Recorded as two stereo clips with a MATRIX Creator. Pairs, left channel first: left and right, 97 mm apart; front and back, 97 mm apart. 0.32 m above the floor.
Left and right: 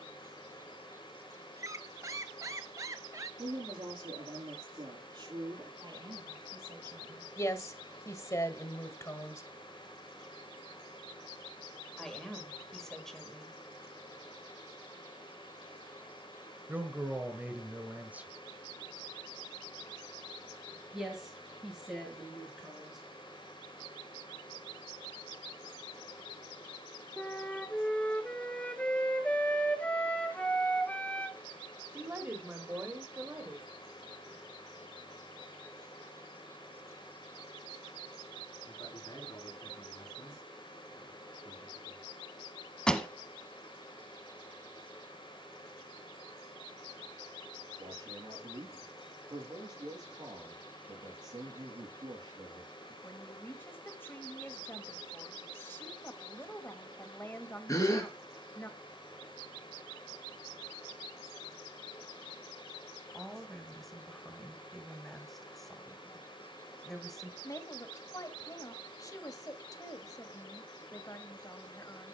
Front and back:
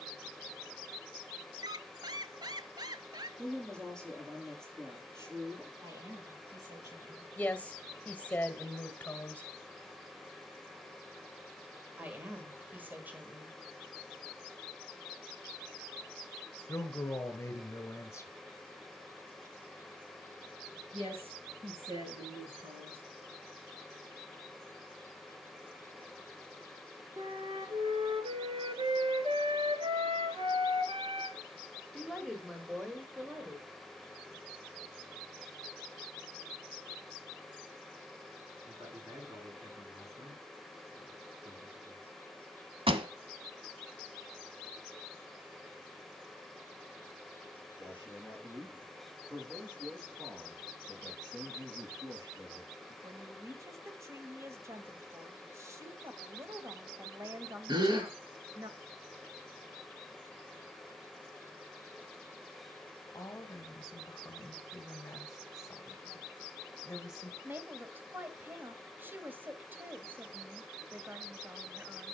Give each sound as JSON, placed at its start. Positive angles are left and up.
{"t": 1.6, "sound": "a squeak", "azimuth_deg": -140, "distance_m": 0.5}
{"t": 3.4, "sound": "a woman speaking", "azimuth_deg": -125, "distance_m": 7.0}
{"t": 5.8, "sound": "a woman speaking", "azimuth_deg": -130, "distance_m": 7.0}
{"t": 7.4, "sound": "a woman speaking", "azimuth_deg": 65, "distance_m": 1.4}
{"t": 12.0, "sound": "a woman speaking", "azimuth_deg": 165, "distance_m": 1.5}
{"t": 16.7, "sound": "a man speaking", "azimuth_deg": -30, "distance_m": 1.5}
{"t": 20.9, "sound": "a woman speaking", "azimuth_deg": -175, "distance_m": 4.5}
{"t": 27.2, "sound": "a flute", "azimuth_deg": 165, "distance_m": 1.5}
{"t": 31.9, "sound": "a woman speaking", "azimuth_deg": -100, "distance_m": 1.6}
{"t": 38.7, "sound": "a man speaking", "azimuth_deg": 125, "distance_m": 4.0}
{"t": 42.9, "sound": "a pop", "azimuth_deg": 170, "distance_m": 0.9}
{"t": 47.8, "sound": "a man speaking", "azimuth_deg": -130, "distance_m": 6.0}
{"t": 53.0, "sound": "a woman speaking", "azimuth_deg": 145, "distance_m": 1.4}
{"t": 57.7, "sound": "a gasp", "azimuth_deg": 140, "distance_m": 3.0}
{"t": 63.1, "sound": "a woman speaking", "azimuth_deg": 5, "distance_m": 1.1}
{"t": 67.4, "sound": "a woman speaking", "azimuth_deg": 120, "distance_m": 1.2}